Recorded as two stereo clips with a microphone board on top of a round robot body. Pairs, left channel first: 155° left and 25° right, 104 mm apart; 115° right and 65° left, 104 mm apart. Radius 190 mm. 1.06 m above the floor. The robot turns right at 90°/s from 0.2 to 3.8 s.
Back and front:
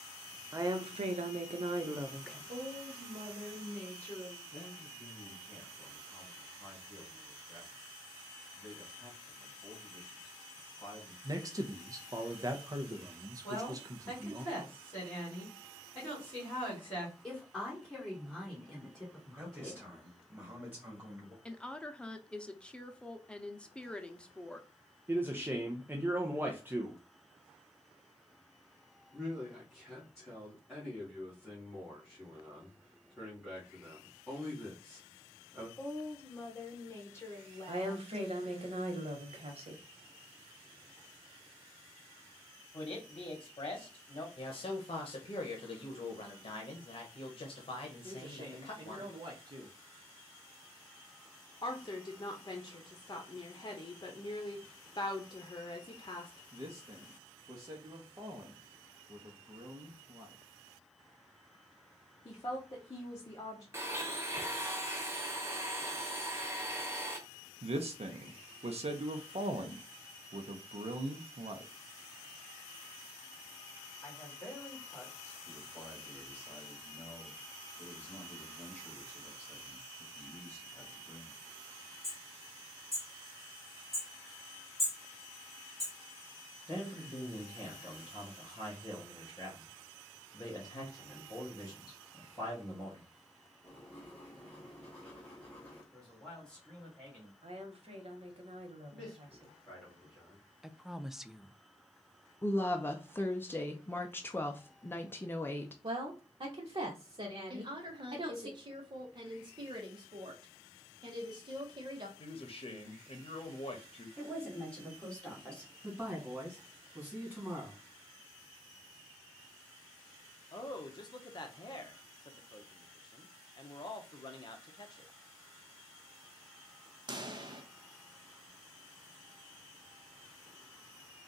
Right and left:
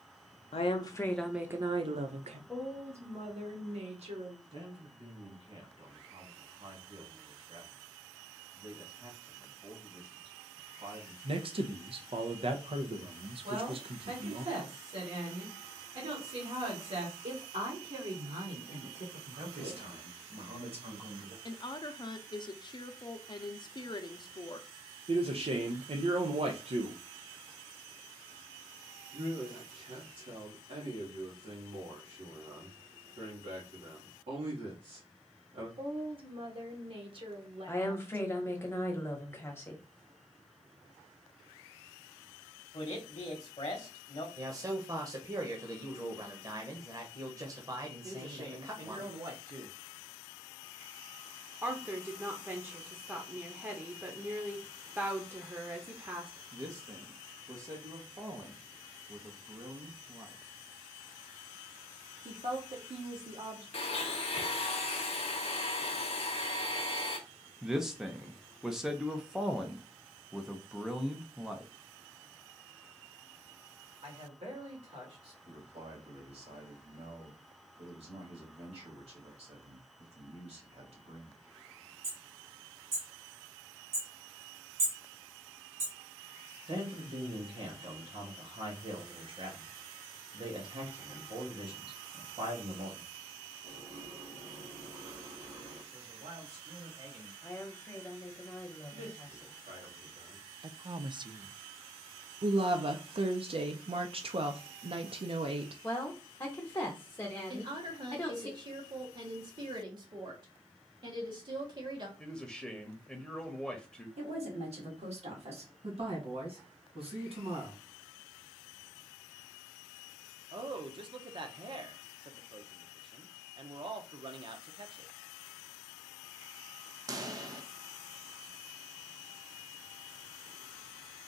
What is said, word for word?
I am afraid I'll make an idol of him. Old Mother Nature of them. Then you can't run out of high field with They attacked them in four divisions. Five Next to these followed that part of the Romans which well, was completely open. Well, I confess, said Annie. I don't see how exact. If I carried mine in the tip of my this time, Muhammad's uncle knew. An otter hunt is a cheerful and inspiriting sport. It is a shame, and your own wife too. Really, I can't tell any of you a thing more, she went on, turning back to them. Only this. Uh, Old Mother Nature laughed. I am afraid I'll make an idol of him, Cassie. Could it be expressed? No, they are so far superior to the usual run of diamonds that I feel justified in saying they can cut one. Your own wife, too. Arthur did not venture to stop near Hetty, but merely bowed to her as he passed. This thing was said to have fallen with a brilliant light. He felt that he was the object. This thing was said to have fallen with a brilliant light. I have barely touched. He replied that he decided no, that it was not his adventure which had upset him, but the news he had to bring. Stanford being encamped on the top of a high hill near Stratton. They attacked him in four divisions at five in the morning. There's a wild scream of agony. I am afraid I'll make an idol of it. I promise you. Ulava, Thursday, March twelfth, nineteen oh eight. Well, I confess, said Annie. An otter hunt I don't is see... a cheerful and inspiriting sport, and it is still carried up. It is a shame, and your own wife, too. It wasn't much of a post office. Goodbye, boys. We'll see you tomorrow. Oh, just look at that hare, said the Trojan magician, and we're all for running out to catch it.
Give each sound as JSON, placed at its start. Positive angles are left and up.
{"t": 0.5, "sound": "a woman speaking", "azimuth_deg": -90, "distance_m": 0.5}
{"t": 2.5, "sound": "a woman speaking", "azimuth_deg": -35, "distance_m": 1.4}
{"t": 4.5, "sound": "a man speaking", "azimuth_deg": 100, "distance_m": 1.9}
{"t": 11.2, "sound": "a man speaking", "azimuth_deg": 35, "distance_m": 0.7}
{"t": 13.4, "sound": "a woman speaking", "azimuth_deg": 80, "distance_m": 2.5}
{"t": 17.2, "sound": "a woman speaking", "azimuth_deg": 75, "distance_m": 2.5}
{"t": 19.4, "sound": "a man speaking", "azimuth_deg": 50, "distance_m": 2.0}
{"t": 21.4, "sound": "a woman speaking", "azimuth_deg": -125, "distance_m": 0.8}
{"t": 25.1, "sound": "a man speaking", "azimuth_deg": 50, "distance_m": 0.7}
{"t": 29.1, "sound": "a man speaking", "azimuth_deg": 65, "distance_m": 2.0}
{"t": 35.8, "sound": "a woman speaking", "azimuth_deg": 95, "distance_m": 1.4}
{"t": 37.7, "sound": "a woman speaking", "azimuth_deg": -45, "distance_m": 1.1}
{"t": 42.7, "sound": "a man speaking", "azimuth_deg": -155, "distance_m": 0.9}
{"t": 44.4, "sound": "a man speaking", "azimuth_deg": 125, "distance_m": 0.9}
{"t": 48.0, "sound": "a man speaking", "azimuth_deg": 20, "distance_m": 1.0}
{"t": 51.6, "sound": "a woman speaking", "azimuth_deg": 130, "distance_m": 0.9}
{"t": 56.5, "sound": "a man speaking", "azimuth_deg": 25, "distance_m": 1.0}
{"t": 62.2, "sound": "a woman speaking", "azimuth_deg": 105, "distance_m": 0.8}
{"t": 63.7, "sound": "a blender", "azimuth_deg": -85, "distance_m": 0.7}
{"t": 67.6, "sound": "a man speaking", "azimuth_deg": -20, "distance_m": 0.6}
{"t": 74.0, "sound": "a man speaking", "azimuth_deg": 80, "distance_m": 2.5}
{"t": 75.5, "sound": "a man speaking", "azimuth_deg": 85, "distance_m": 2.5}
{"t": 82.0, "sound": "hammering", "azimuth_deg": 70, "distance_m": 2.0}
{"t": 86.7, "sound": "a man speaking", "azimuth_deg": 100, "distance_m": 3.0}
{"t": 93.6, "sound": "writing", "azimuth_deg": 80, "distance_m": 1.4}
{"t": 95.9, "sound": "a man speaking", "azimuth_deg": 75, "distance_m": 3.0}
{"t": 97.4, "sound": "a woman speaking", "azimuth_deg": -45, "distance_m": 1.1}
{"t": 98.9, "sound": "a man speaking", "azimuth_deg": 65, "distance_m": 2.5}
{"t": 100.6, "sound": "a woman speaking", "azimuth_deg": 65, "distance_m": 0.5}
{"t": 102.4, "sound": "a woman speaking", "azimuth_deg": 90, "distance_m": 0.6}
{"t": 105.8, "sound": "a woman speaking", "azimuth_deg": -45, "distance_m": 0.9}
{"t": 107.5, "sound": "a woman speaking", "azimuth_deg": 25, "distance_m": 0.9}
{"t": 112.2, "sound": "a man speaking", "azimuth_deg": 160, "distance_m": 0.9}
{"t": 114.2, "sound": "a woman speaking", "azimuth_deg": 75, "distance_m": 2.0}
{"t": 115.8, "sound": "a man speaking", "azimuth_deg": 50, "distance_m": 2.5}
{"t": 120.5, "sound": "a man speaking", "azimuth_deg": 110, "distance_m": 0.7}
{"t": 127.1, "sound": "a pop", "azimuth_deg": 20, "distance_m": 0.8}